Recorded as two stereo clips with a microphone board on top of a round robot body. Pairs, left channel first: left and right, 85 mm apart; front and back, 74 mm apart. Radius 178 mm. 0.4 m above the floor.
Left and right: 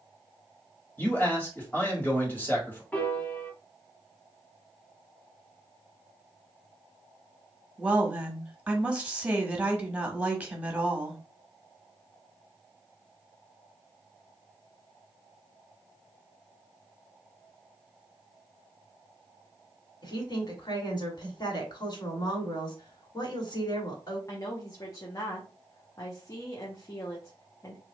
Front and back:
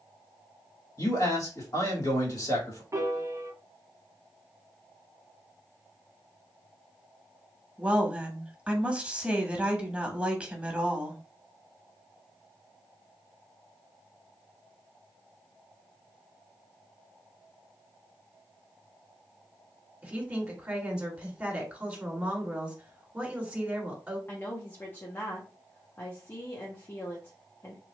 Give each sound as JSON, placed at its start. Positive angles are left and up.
{"t": 1.0, "sound": "a man speaking", "azimuth_deg": 25, "distance_m": 2.5}
{"t": 2.9, "sound": "a piano", "azimuth_deg": 155, "distance_m": 1.3}
{"t": 7.8, "sound": "a woman speaking", "azimuth_deg": -135, "distance_m": 1.4}
{"t": 20.0, "sound": "a woman speaking", "azimuth_deg": 115, "distance_m": 1.9}
{"t": 24.3, "sound": "a woman speaking", "azimuth_deg": 50, "distance_m": 1.1}